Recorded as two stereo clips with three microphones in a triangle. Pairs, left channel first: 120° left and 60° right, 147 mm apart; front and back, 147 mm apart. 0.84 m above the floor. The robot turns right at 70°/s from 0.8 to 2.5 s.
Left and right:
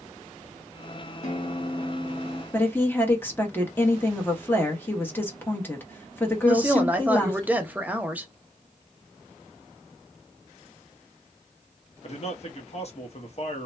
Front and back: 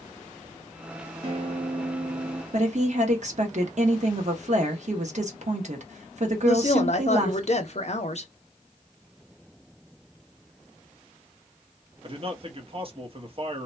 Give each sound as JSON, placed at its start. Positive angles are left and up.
{"t": 1.2, "sound": "a guitar", "azimuth_deg": 135, "distance_m": 2.0}
{"t": 2.5, "sound": "a woman speaking", "azimuth_deg": -170, "distance_m": 1.1}
{"t": 6.5, "sound": "a woman speaking", "azimuth_deg": 15, "distance_m": 0.7}
{"t": 12.0, "sound": "a man speaking", "azimuth_deg": 145, "distance_m": 0.9}